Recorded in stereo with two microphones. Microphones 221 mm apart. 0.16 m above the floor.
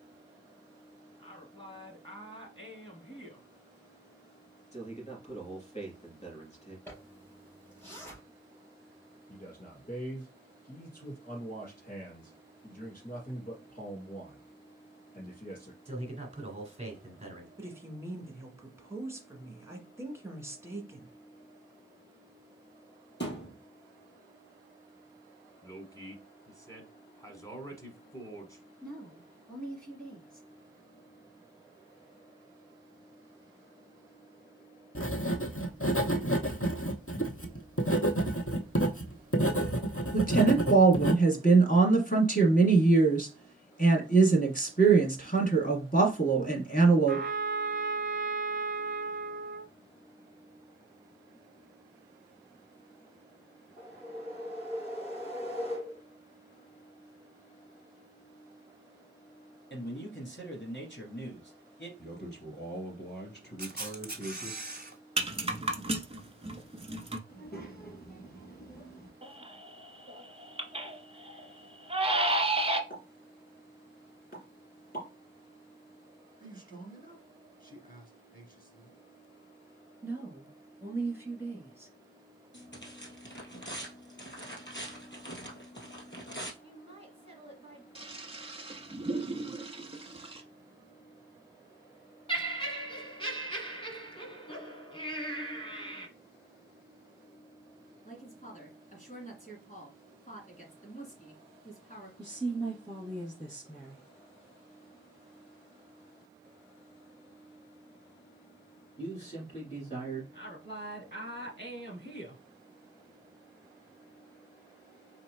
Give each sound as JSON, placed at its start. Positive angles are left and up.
{"t": 1.2, "sound": "a woman speaking", "side_deg": 25, "distance_m": 1.7}
{"t": 4.7, "sound": "a man speaking", "side_deg": 30, "distance_m": 2.5}
{"t": 6.9, "sound": "a zipper", "side_deg": 10, "distance_m": 3.0}
{"t": 9.3, "sound": "a man speaking", "side_deg": 40, "distance_m": 4.0}
{"t": 15.8, "sound": "a man speaking", "side_deg": -30, "distance_m": 1.7}
{"t": 17.6, "sound": "a woman speaking", "side_deg": -15, "distance_m": 1.5}
{"t": 23.2, "sound": "a thud", "side_deg": 55, "distance_m": 1.8}
{"t": 25.6, "sound": "a man speaking", "side_deg": 15, "distance_m": 1.1}
{"t": 28.8, "sound": "a woman speaking", "side_deg": 5, "distance_m": 1.6}
{"t": 35.0, "sound": "writing", "side_deg": 80, "distance_m": 0.9}
{"t": 40.1, "sound": "a woman speaking", "side_deg": 40, "distance_m": 1.3}
{"t": 47.1, "sound": "a trumpet", "side_deg": -50, "distance_m": 0.7}
{"t": 53.8, "sound": "a whoosh", "side_deg": 30, "distance_m": 3.0}
{"t": 59.7, "sound": "a man speaking", "side_deg": 60, "distance_m": 2.0}
{"t": 62.0, "sound": "a man speaking", "side_deg": 50, "distance_m": 2.5}
{"t": 63.6, "sound": "a camera shutter", "side_deg": -45, "distance_m": 0.8}
{"t": 65.2, "sound": "a rattle", "side_deg": -25, "distance_m": 0.6}
{"t": 67.3, "sound": "a child speaking", "side_deg": 45, "distance_m": 2.0}
{"t": 69.2, "sound": "a baby crying", "side_deg": -25, "distance_m": 0.9}
{"t": 72.9, "sound": "a pop", "side_deg": 40, "distance_m": 2.0}
{"t": 76.4, "sound": "a man speaking", "side_deg": 40, "distance_m": 1.6}
{"t": 80.0, "sound": "a woman speaking", "side_deg": -10, "distance_m": 1.8}
{"t": 82.5, "sound": "tearing paper", "side_deg": 55, "distance_m": 1.4}
{"t": 86.6, "sound": "a woman speaking", "side_deg": -25, "distance_m": 1.3}
{"t": 88.0, "sound": "a toilet flushing", "side_deg": -25, "distance_m": 0.7}
{"t": 92.3, "sound": "laughter", "side_deg": 25, "distance_m": 1.1}
{"t": 98.0, "sound": "a woman speaking", "side_deg": 35, "distance_m": 2.0}
{"t": 102.2, "sound": "a woman speaking", "side_deg": -5, "distance_m": 2.5}
{"t": 109.0, "sound": "a man speaking", "side_deg": 30, "distance_m": 3.0}
{"t": 110.3, "sound": "a woman speaking", "side_deg": 50, "distance_m": 2.0}